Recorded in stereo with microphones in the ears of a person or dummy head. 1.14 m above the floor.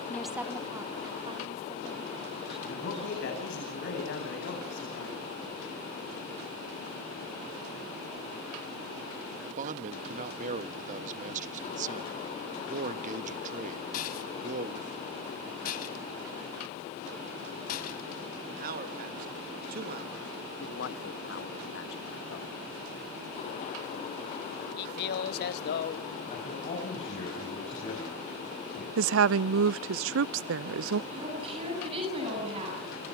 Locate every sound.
0.1 s a woman speaking: 15° left (ahead or behind), 0.6 m; by 3.6 s 30° right (ahead or behind), 5 m
2.6 s a man speaking: 65° left (ahead or behind), 8.5 m
9.4 s a man speaking: 45° right (ahead or behind), 1.3 m
13.9 s a rattle: 50° left (ahead or behind), 1.9 m
18.5 s a man speaking: 50° right (ahead or behind), 2 m
20.6 s a man speaking: 70° left (ahead or behind), 1.5 m
24.8 s a man speaking: 55° left (ahead or behind), 1.1 m
26.3 s a man speaking: 40° left (ahead or behind), 6.5 m
29.0 s a woman speaking: 65° right (ahead or behind), 0.5 m
31.1 s a woman speaking: 35° right (ahead or behind), 8 m